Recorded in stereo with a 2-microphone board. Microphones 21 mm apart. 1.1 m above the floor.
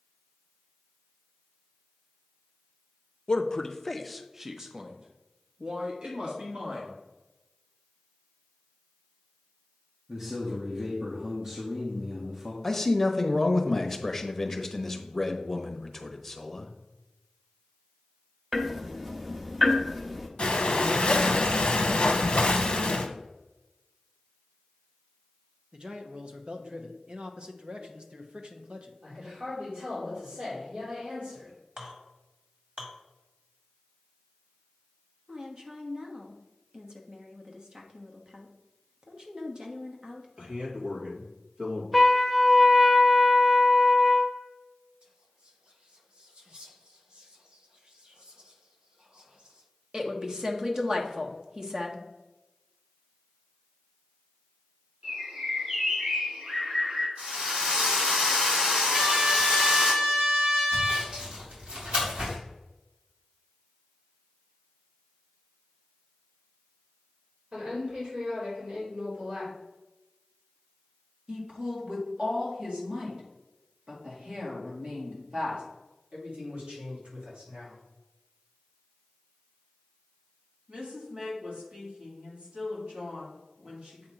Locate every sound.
3.3 s a man speaking: 35° left (ahead or behind), 0.7 m; by 6.9 s 65° right (ahead or behind), 1.8 m
10.1 s a man speaking: 40° right (ahead or behind), 1.2 m
12.6 s a man speaking: 15° left (ahead or behind), 0.9 m
18.5 s ticking: 10° right (ahead or behind), 0.9 m
20.4 s breathing: 50° left (ahead or behind), 0.8 m
25.7 s a man speaking: 60° right (ahead or behind), 0.8 m
29.0 s a man speaking: 85° right, 3 m
31.8 s a clink: 35° right (ahead or behind), 1.6 m
35.3 s a woman speaking: 45° right (ahead or behind), 1.2 m
40.4 s a man speaking: 75° right (ahead or behind), 2 m
41.9 s a trumpet: centre (ahead or behind), 1.2 m
45.0 s whispering: 55° right (ahead or behind), 1.0 m
49.9 s a woman speaking: 35° right (ahead or behind), 1.0 m
55.0 s a bird: 80° right, 3.5 m
57.2 s a drill: 75° right (ahead or behind), 3.5 m
58.9 s a trumpet: 55° right (ahead or behind), 2 m
60.7 s sawing: 80° right, 3 m
67.5 s a woman speaking: 75° right (ahead or behind), 3.5 m
71.3 s a woman speaking: 70° right (ahead or behind), 2.5 m
76.1 s a man speaking: 80° right, 3 m
80.7 s a woman speaking: 80° right, 3 m